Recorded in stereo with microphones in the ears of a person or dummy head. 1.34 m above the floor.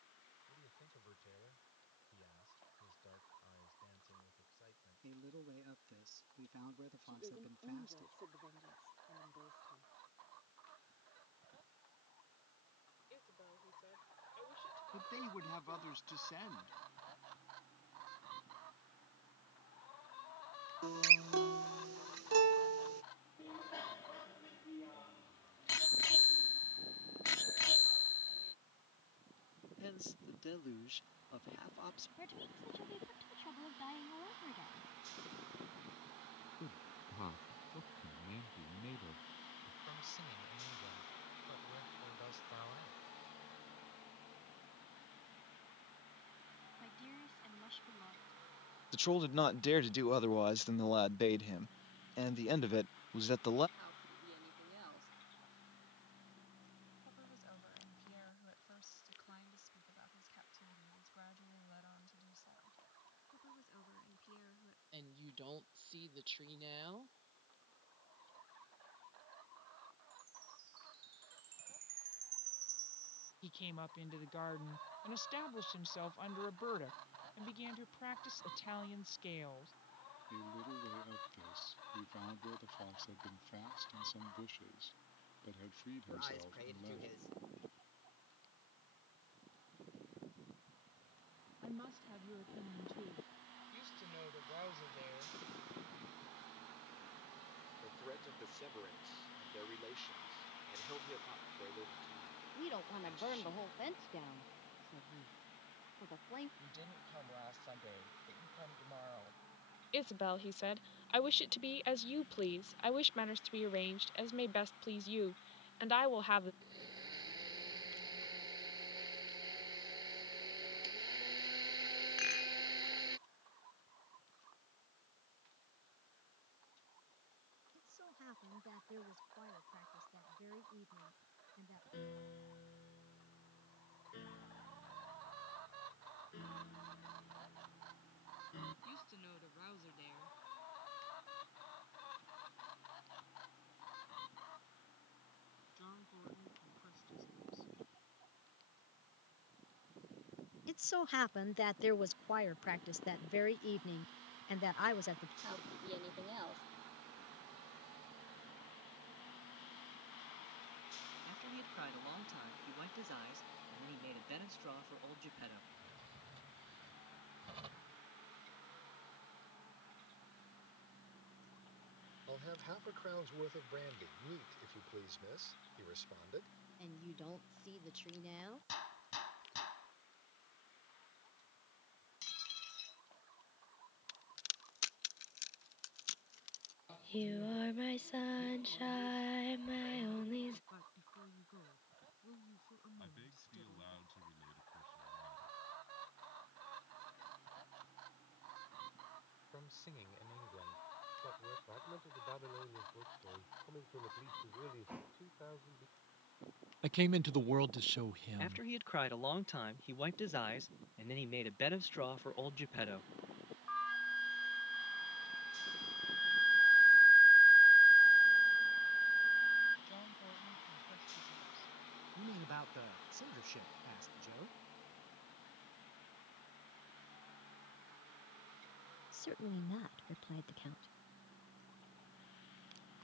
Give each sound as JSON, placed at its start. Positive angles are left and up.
{"t": 0.5, "sound": "a man speaking", "side_deg": 80}
{"t": 5.0, "sound": "a man speaking", "side_deg": -85}
{"t": 7.0, "sound": "a woman speaking", "side_deg": -25}
{"t": 13.1, "sound": "a woman speaking", "side_deg": 50}
{"t": 14.9, "sound": "a man speaking", "side_deg": 20}
{"t": 20.8, "sound": "a guitar", "side_deg": -75}
{"t": 23.4, "sound": "a bicycle bell", "side_deg": 15}
{"t": 29.8, "sound": "a man speaking", "side_deg": 65}
{"t": 32.2, "sound": "a woman speaking", "side_deg": 10}
{"t": 36.6, "sound": "a man speaking", "side_deg": 35}
{"t": 39.9, "sound": "a man speaking", "side_deg": 85}
{"t": 46.8, "sound": "a woman speaking", "side_deg": 0}
{"t": 48.9, "sound": "a man speaking", "side_deg": 30}
{"t": 53.8, "sound": "a woman speaking", "side_deg": -75}
{"t": 57.0, "sound": "a woman speaking", "side_deg": 85}
{"t": 63.3, "sound": "a woman speaking", "side_deg": 75}
{"t": 64.9, "sound": "a woman speaking", "side_deg": -30}
{"t": 70.1, "sound": "a chime", "side_deg": -55}
{"t": 73.4, "sound": "a woman speaking", "side_deg": 25}
{"t": 80.3, "sound": "a man speaking", "side_deg": 50}
{"t": 86.1, "sound": "a man speaking", "side_deg": 85}
{"t": 91.6, "sound": "a woman speaking", "side_deg": -25}
{"t": 93.7, "sound": "a woman speaking", "side_deg": -55}
{"t": 97.8, "sound": "a man speaking", "side_deg": 0}
{"t": 102.5, "sound": "a woman speaking", "side_deg": 40}
{"t": 106.6, "sound": "a woman speaking", "side_deg": -20}
{"t": 109.9, "sound": "a woman speaking", "side_deg": 35}
{"t": 116.6, "sound": "a blender", "side_deg": -25}
{"t": 122.2, "sound": "a rattle", "side_deg": 45}
{"t": 127.7, "sound": "a woman speaking", "side_deg": -70}
{"t": 131.9, "sound": "a piano", "side_deg": 50}
{"t": 138.8, "sound": "a woman speaking", "side_deg": 50}
{"t": 145.8, "sound": "a woman speaking", "side_deg": 75}
{"t": 150.7, "sound": "a woman speaking", "side_deg": 65}
{"t": 155.4, "sound": "a woman speaking", "side_deg": -30}
{"t": 161.2, "sound": "a man speaking", "side_deg": -85}
{"t": 165.7, "sound": "a drawer", "side_deg": -30}
{"t": 172.3, "sound": "a man speaking", "side_deg": -65}
{"t": 176.8, "sound": "a woman speaking", "side_deg": 0}
{"t": 178.7, "sound": "a gunshot", "side_deg": 80}
{"t": 182.2, "sound": "dishes clattering", "side_deg": 70}
{"t": 184.1, "sound": "a crack", "side_deg": 80}
{"t": 186.9, "sound": "singing", "side_deg": 10}
{"t": 190.7, "sound": "a woman speaking", "side_deg": 75}
{"t": 193.0, "sound": "a man speaking", "side_deg": 70}
{"t": 199.5, "sound": "a man speaking", "side_deg": 15}
{"t": 201.7, "sound": "a man speaking", "side_deg": 15}
{"t": 204.9, "sound": "a thud", "side_deg": -10}
{"t": 206.8, "sound": "a man speaking", "side_deg": -55}
{"t": 208.4, "sound": "a man speaking", "side_deg": 15}
{"t": 213.7, "sound": "a flute", "side_deg": 0}
{"t": 219.9, "sound": "a woman speaking", "side_deg": 40}
{"t": 222.2, "sound": "a man speaking", "side_deg": -80}
{"t": 229.1, "sound": "a woman speaking", "side_deg": 65}